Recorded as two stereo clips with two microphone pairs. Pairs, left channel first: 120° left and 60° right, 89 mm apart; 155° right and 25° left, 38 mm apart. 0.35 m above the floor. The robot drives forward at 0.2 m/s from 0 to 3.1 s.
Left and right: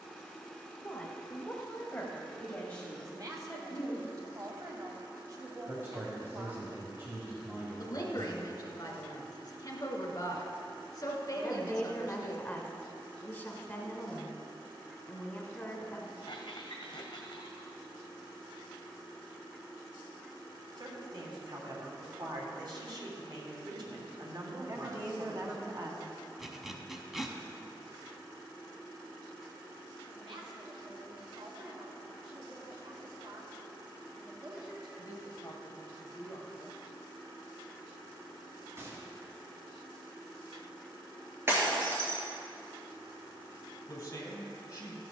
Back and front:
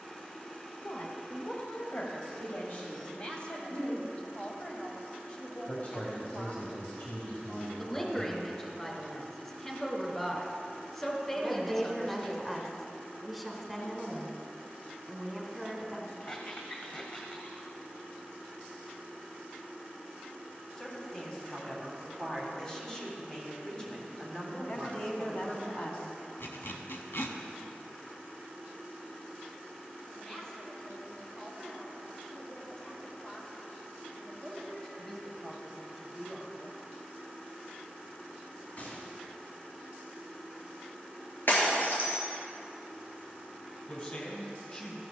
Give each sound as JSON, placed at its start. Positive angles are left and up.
{"t": 0.8, "sound": "a woman speaking", "azimuth_deg": -165, "distance_m": 1.1}
{"t": 3.0, "sound": "a woman speaking", "azimuth_deg": -95, "distance_m": 2.0}
{"t": 5.6, "sound": "a man speaking", "azimuth_deg": -115, "distance_m": 1.7}
{"t": 7.8, "sound": "a woman speaking", "azimuth_deg": 135, "distance_m": 1.6}
{"t": 11.3, "sound": "a woman speaking", "azimuth_deg": 115, "distance_m": 1.3}
{"t": 16.2, "sound": "a squeak", "azimuth_deg": 155, "distance_m": 1.8}
{"t": 20.8, "sound": "a woman speaking", "azimuth_deg": -80, "distance_m": 3.0}
{"t": 24.6, "sound": "a woman speaking", "azimuth_deg": -105, "distance_m": 2.0}
{"t": 26.4, "sound": "a zipper", "azimuth_deg": -145, "distance_m": 0.9}
{"t": 30.1, "sound": "a woman speaking", "azimuth_deg": -80, "distance_m": 3.0}
{"t": 35.0, "sound": "a woman speaking", "azimuth_deg": 150, "distance_m": 1.5}
{"t": 38.8, "sound": "a gunshot", "azimuth_deg": -115, "distance_m": 2.0}
{"t": 41.5, "sound": "breaking glass", "azimuth_deg": -125, "distance_m": 3.0}
{"t": 43.9, "sound": "a man speaking", "azimuth_deg": 160, "distance_m": 2.5}